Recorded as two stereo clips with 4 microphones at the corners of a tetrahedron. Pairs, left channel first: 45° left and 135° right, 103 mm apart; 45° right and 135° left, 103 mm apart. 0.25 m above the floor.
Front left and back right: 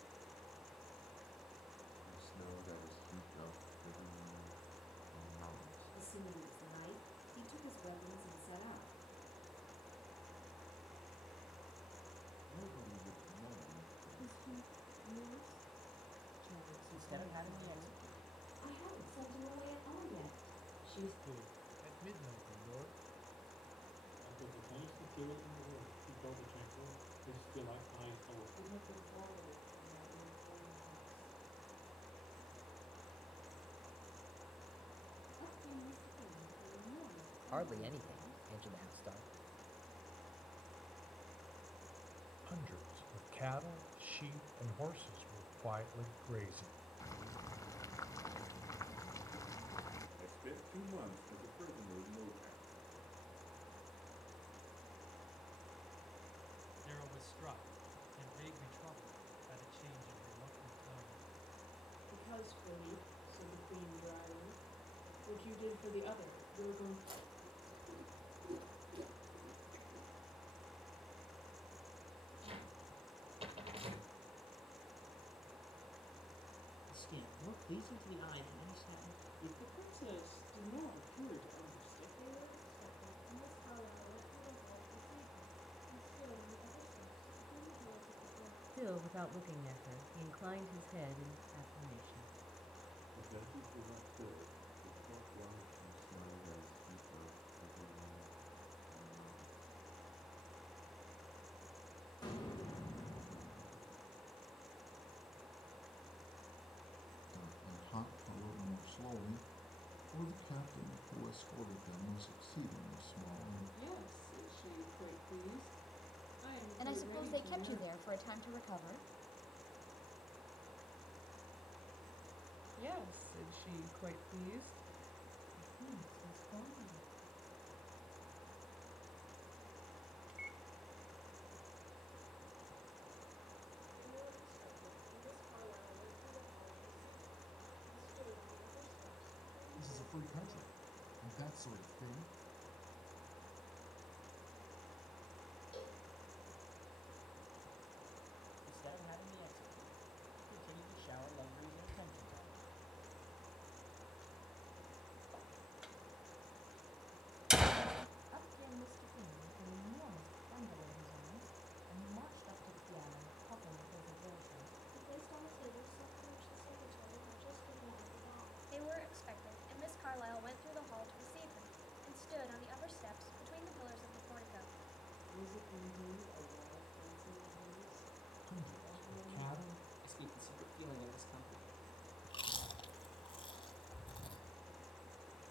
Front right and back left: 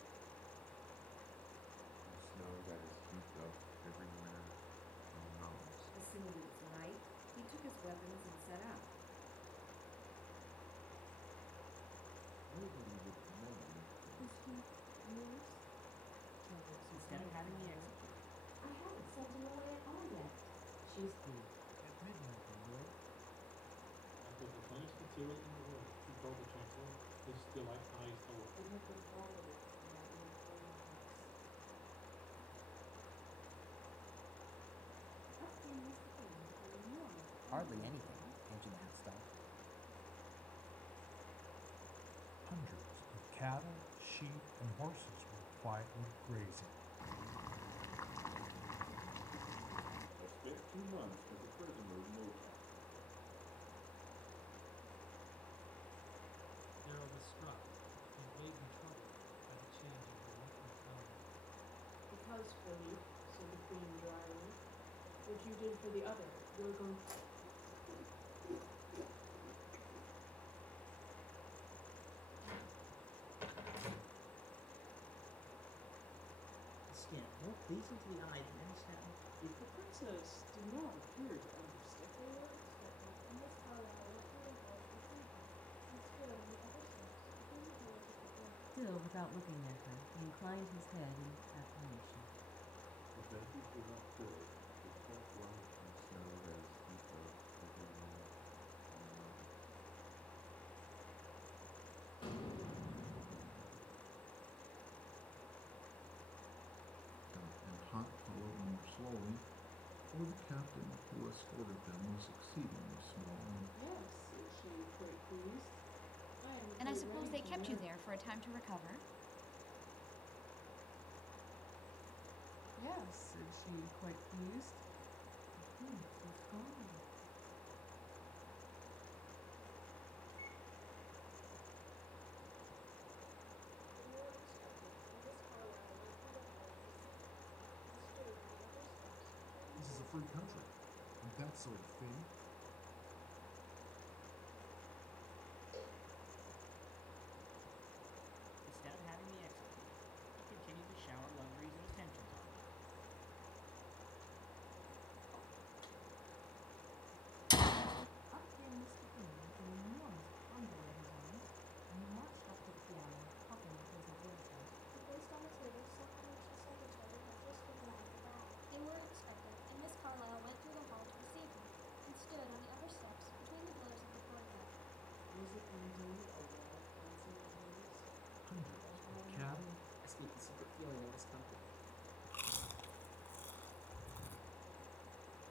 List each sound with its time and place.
2.0 s a man speaking: 70° left, 5 m; by 5.9 s 30° right, 1.9 m
5.9 s a woman speaking: 60° left, 4.5 m
12.5 s a man speaking: 90° left, 2.5 m
14.2 s a woman speaking: 5° right, 4.5 m
16.9 s a man speaking: 105° right, 2.5 m
18.6 s a woman speaking: 15° left, 8.5 m
21.2 s a man speaking: 65° right, 1.2 m
24.2 s a man speaking: 45° left, 7 m
28.6 s a woman speaking: 20° left, 8 m
35.4 s a woman speaking: 70° left, 5.5 m
37.5 s a man speaking: 165° left, 1.0 m
42.5 s a man speaking: 165° left, 1.1 m
47.0 s boiling: straight ahead, 0.6 m
50.2 s a man speaking: 155° left, 5.5 m
56.9 s a man speaking: 40° right, 2 m
62.1 s a woman speaking: 30° left, 7.5 m
67.0 s chewing: 175° right, 8.5 m
72.4 s a cupboard door: 160° right, 8.5 m
76.9 s a man speaking: 10° left, 3 m
79.6 s a woman speaking: 45° left, 7 m
82.2 s a woman speaking: straight ahead, 5 m
88.7 s a woman speaking: 70° right, 1.2 m
93.2 s a man speaking: 160° right, 6.5 m
95.8 s a man speaking: 10° left, 3 m
102.2 s an explosion: 5° right, 7.5 m
107.3 s a man speaking: 65° left, 2.5 m
113.8 s a woman speaking: straight ahead, 5.5 m
116.8 s a woman speaking: 50° left, 1.1 m
122.8 s a woman speaking: 75° right, 1.5 m
125.5 s a woman speaking: 65° left, 2.5 m
130.3 s a microwave: 60° right, 1.6 m
134.0 s a woman speaking: 175° left, 8 m
139.8 s a man speaking: 85° left, 2 m
145.7 s a cowbell: 70° left, 4 m
148.7 s a man speaking: 40° left, 1.7 m
151.9 s a door slam: 50° right, 1.4 m
158.3 s a woman speaking: 175° right, 2 m
164.9 s a woman speaking: 15° left, 7.5 m
168.7 s a woman speaking: 130° left, 2.0 m
175.3 s a woman speaking: 10° right, 6 m
178.5 s a man speaking: 60° left, 2 m
180.0 s a man speaking: 10° left, 3 m
182.2 s chewing: 20° left, 0.9 m